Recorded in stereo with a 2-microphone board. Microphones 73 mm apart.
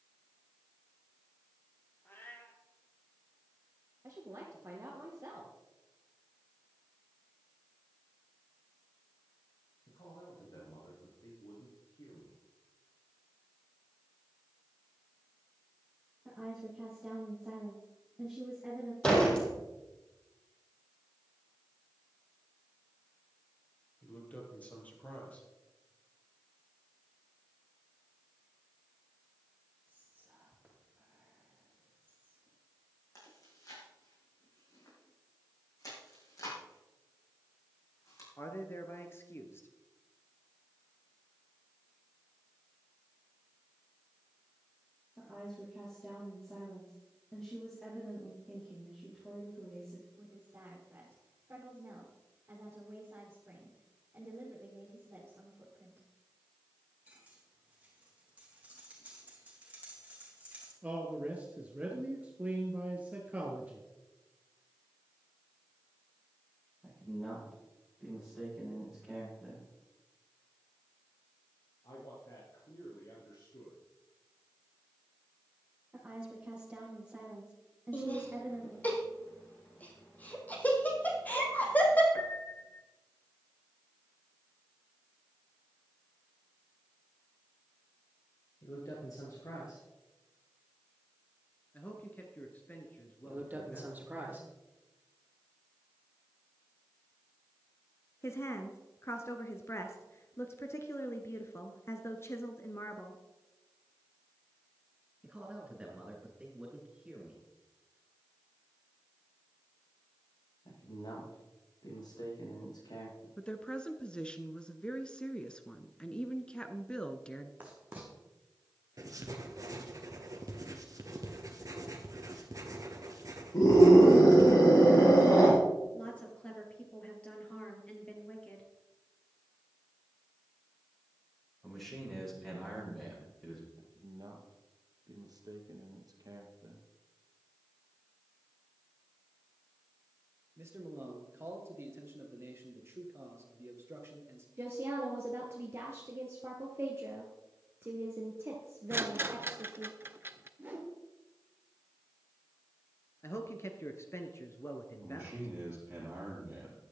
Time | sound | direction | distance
2.0 | a cat meowing | 30° left (ahead or behind) | 1.7 m
4.0 | a woman speaking | 30° right (ahead or behind) | 3 m
9.9 | a man speaking | 75° left (ahead or behind) | 4.5 m
16.2 | a woman speaking | 5° right (ahead or behind) | 6 m
19.0 | a door slam | 10° left (ahead or behind) | 4 m
24.0 | a man speaking | 20° left (ahead or behind) | 3.5 m
29.9 | whispering | 25° right (ahead or behind) | 5 m
33.1 | chewing | 55° left (ahead or behind) | 6.5 m
38.4 | a man speaking | 35° left (ahead or behind) | 1.8 m
45.2 | a woman speaking | 5° left (ahead or behind) | 5.5 m
50.2 | a woman speaking | 35° right (ahead or behind) | 5 m
57.1 | cutlery clinking | 20° right (ahead or behind) | 4 m
60.8 | a man speaking | 20° right (ahead or behind) | 2.0 m
66.8 | a man speaking | centre (ahead or behind) | 7 m
71.8 | a man speaking | 60° left (ahead or behind) | 3.5 m
75.9 | a woman speaking | 15° right (ahead or behind) | 5.5 m
77.9 | laughter | 20° left (ahead or behind) | 3.5 m
82.2 | a piano | 30° left (ahead or behind) | 1.6 m
88.6 | a man speaking | 50° left (ahead or behind) | 2.5 m
91.7 | a man speaking | 25° left (ahead or behind) | 1.6 m
93.3 | a man speaking | 25° right (ahead or behind) | 4 m
98.2 | a woman speaking | 35° left (ahead or behind) | 1.2 m
105.2 | a man speaking | 15° right (ahead or behind) | 8 m
110.7 | a man speaking | 70° left (ahead or behind) | 6.5 m
113.4 | a woman speaking | 15° left (ahead or behind) | 1.1 m
117.6 | writing | 20° right (ahead or behind) | 2.5 m
119.0 | writing | 50° right (ahead or behind) | 1.8 m
123.5 | a scream | 55° left (ahead or behind) | 3.5 m
125.9 | a woman speaking | 15° left (ahead or behind) | 2.5 m
131.6 | a man speaking | 5° left (ahead or behind) | 5.5 m
133.8 | a man speaking | 60° right (ahead or behind) | 2.5 m
140.6 | a man speaking | 35° right (ahead or behind) | 2.5 m
144.6 | a woman speaking | 35° right (ahead or behind) | 2.0 m
148.9 | a rattle | 30° right (ahead or behind) | 0.7 m
150.6 | a whoosh | 25° right (ahead or behind) | 1.9 m
153.2 | a man speaking | 40° left (ahead or behind) | 1.6 m
155.0 | a man speaking | 20° right (ahead or behind) | 6.5 m